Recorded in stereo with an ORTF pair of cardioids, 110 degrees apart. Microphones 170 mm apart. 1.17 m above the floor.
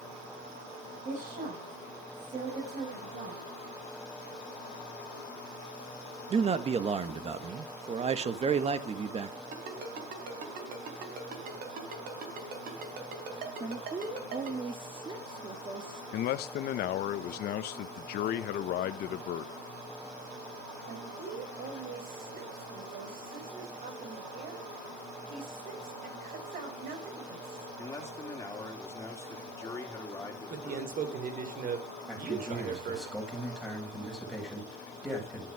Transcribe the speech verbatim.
This shop, Silver Token Shop. Do not be alarmed about me, for I shall very likely be back. Only sleeps with us. In less than an hour, it was announced that the jury had arrived at a verdict. In less than an hour, it was announced that the jury had arrived at a verdict. With the unspoken addition of... After years of skulking and tiring and dissipation, death had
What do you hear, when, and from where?
1.1 s a woman speaking: 45° right, 7.5 m
6.3 s a man speaking: 35° right, 1.4 m
9.5 s a ringtone: 60° right, 3.5 m
13.6 s a woman speaking: 30° right, 1.9 m
16.1 s a man speaking: 65° left, 1.0 m
20.9 s a woman speaking: 60° right, 5.5 m
27.8 s a man speaking: 15° left, 3.5 m
30.5 s a man speaking: 55° right, 4.5 m
32.1 s a man speaking: straight ahead, 6 m